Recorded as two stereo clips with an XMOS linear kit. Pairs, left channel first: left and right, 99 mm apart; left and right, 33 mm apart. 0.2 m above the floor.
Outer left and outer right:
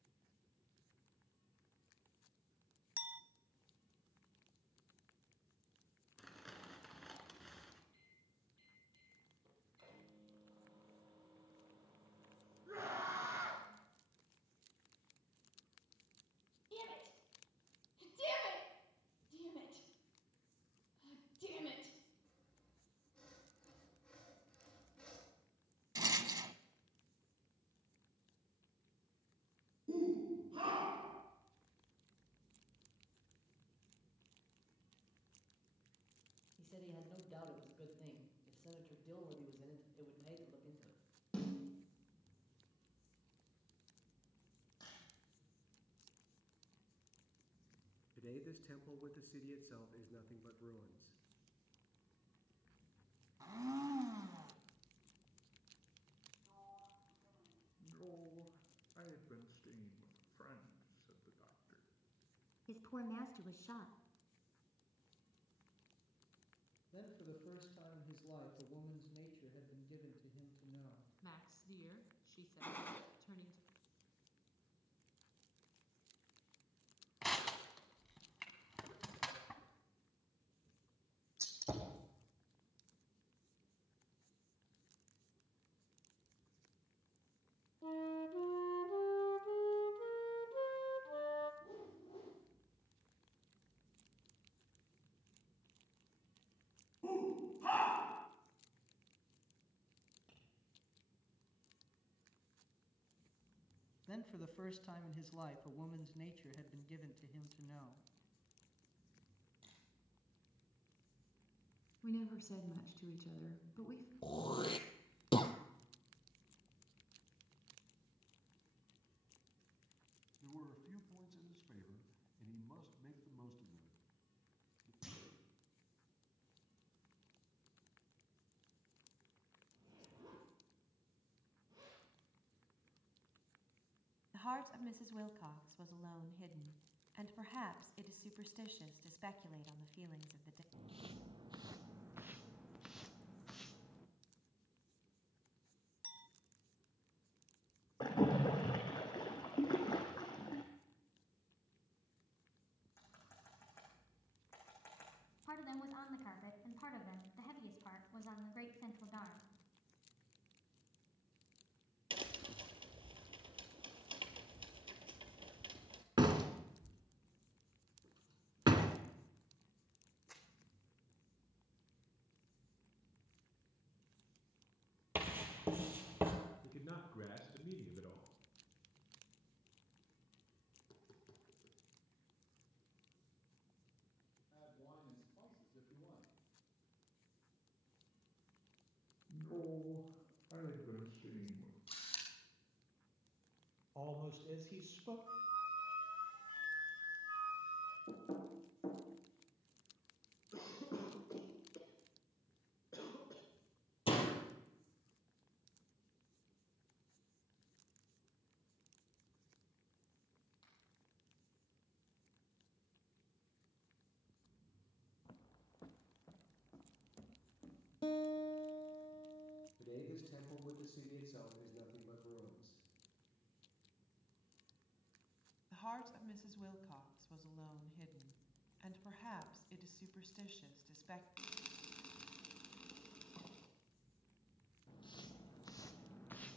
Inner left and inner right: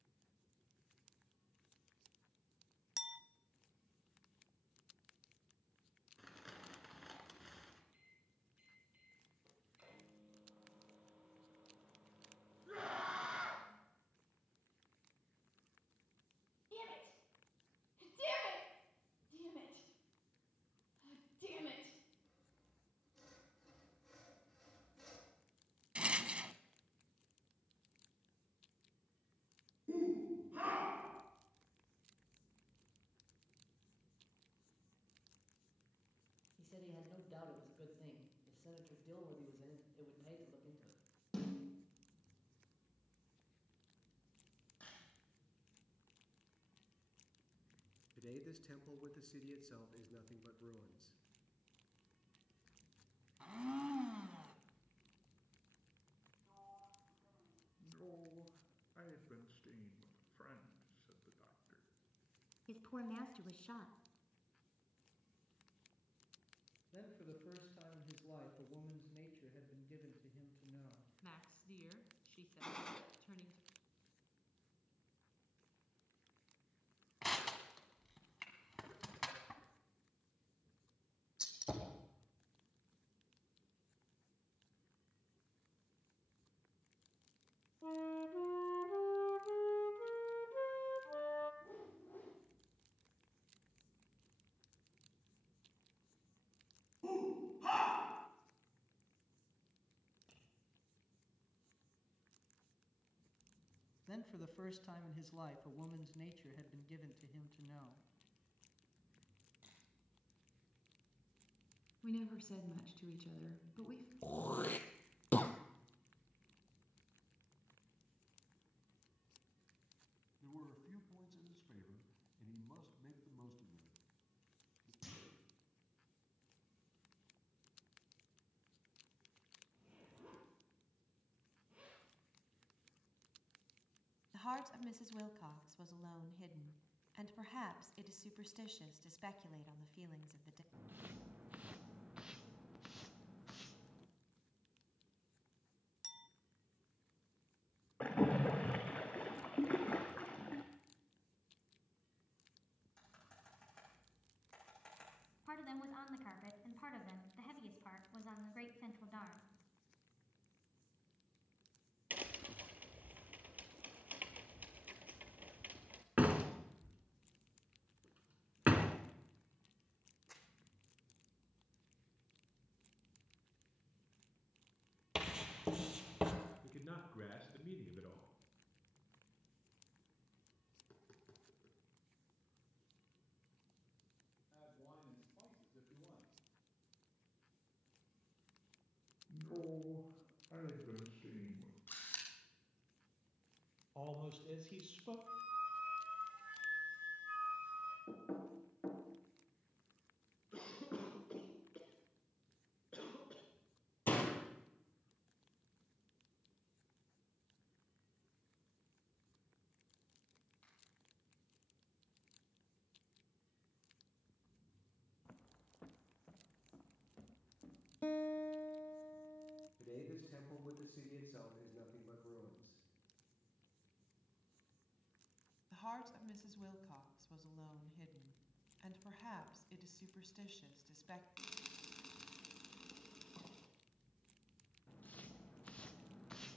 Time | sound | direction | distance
3.0 | a clink | 20° right (ahead or behind) | 0.6 m
6.2 | crumpling | 5° left (ahead or behind) | 2 m
7.9 | a microwave | 50° right (ahead or behind) | 6 m
12.7 | a scream | 30° right (ahead or behind) | 3 m
16.7 | a shout | 65° left (ahead or behind) | 5 m
22.2 | sawing | 10° left (ahead or behind) | 9 m
25.9 | a rattle | 40° right (ahead or behind) | 0.6 m
29.9 | a shout | 60° right (ahead or behind) | 2 m
36.6 | a man speaking | 5° left (ahead or behind) | 6.5 m
41.3 | a snare drum | 10° left (ahead or behind) | 8 m
44.8 | a camera shutter | 45° left (ahead or behind) | 8 m
48.2 | a man speaking | 20° left (ahead or behind) | 1.8 m
53.4 | a blender | 35° right (ahead or behind) | 1.4 m
56.5 | a sliding door | 30° right (ahead or behind) | 5.5 m
57.8 | a man speaking | 35° left (ahead or behind) | 2.5 m
62.7 | a woman speaking | 30° left (ahead or behind) | 1.7 m
66.9 | a man speaking | 60° left (ahead or behind) | 4 m
71.2 | a woman speaking | 40° left (ahead or behind) | 1.9 m
72.6 | a gunshot | 20° left (ahead or behind) | 1.1 m
77.2 | crushing | centre (ahead or behind) | 1.9 m
81.4 | a gunshot | 25° right (ahead or behind) | 2 m
87.8 | a flute | 60° left (ahead or behind) | 1.2 m
91.6 | a whoosh | 80° left | 6.5 m
97.0 | a shout | 20° left (ahead or behind) | 1.0 m
100.3 | tapping | 10° right (ahead or behind) | 9 m
104.1 | a man speaking | 10° left (ahead or behind) | 1.2 m
109.6 | a camera shutter | 65° right (ahead or behind) | 3.5 m
112.0 | a woman speaking | 30° left (ahead or behind) | 2 m
114.2 | throat clearing | 55° left (ahead or behind) | 1.1 m
120.4 | a man speaking | 5° right (ahead or behind) | 1.6 m
125.0 | a clunk | 5° right (ahead or behind) | 5 m
129.7 | a zipper | 45° right (ahead or behind) | 6 m
134.3 | a woman speaking | 20° right (ahead or behind) | 1.1 m
140.7 | footsteps | 75° right (ahead or behind) | 1.0 m
146.0 | a clink | 20° right (ahead or behind) | 0.6 m
148.0 | a splash | 45° left (ahead or behind) | 2 m
153.0 | typing on a keyboard | 30° left (ahead or behind) | 9 m
155.4 | a woman speaking | 40° left (ahead or behind) | 2 m
162.1 | a crack | 60° right (ahead or behind) | 1.0 m
166.2 | a door slam | 50° right (ahead or behind) | 1.5 m
170.3 | crumpling | centre (ahead or behind) | 3 m
175.2 | writing | 25° right (ahead or behind) | 2.5 m
176.6 | a man speaking | 45° left (ahead or behind) | 2.5 m
180.8 | tapping | 55° left (ahead or behind) | 2.5 m
184.5 | a man speaking | 50° left (ahead or behind) | 8.5 m
189.3 | a man speaking | 50° left (ahead or behind) | 4 m
191.9 | a camera shutter | 70° left (ahead or behind) | 3 m
193.9 | a man speaking | 30° right (ahead or behind) | 4 m
195.3 | a flute | 50° right (ahead or behind) | 5.5 m
198.1 | knocking | 60° left (ahead or behind) | 3 m
200.5 | a cough | 35° left (ahead or behind) | 2.5 m
204.1 | a door slam | 65° left (ahead or behind) | 3.5 m
210.6 | a finger snap | 50° left (ahead or behind) | 6 m
215.2 | footsteps | 60° left (ahead or behind) | 0.7 m
218.0 | a guitar | 60° left (ahead or behind) | 0.5 m
219.8 | a man speaking | 70° left (ahead or behind) | 6.5 m
225.7 | a woman speaking | 10° left (ahead or behind) | 1.4 m
231.4 | frying | 10° left (ahead or behind) | 1.8 m
234.9 | footsteps | 55° left (ahead or behind) | 2 m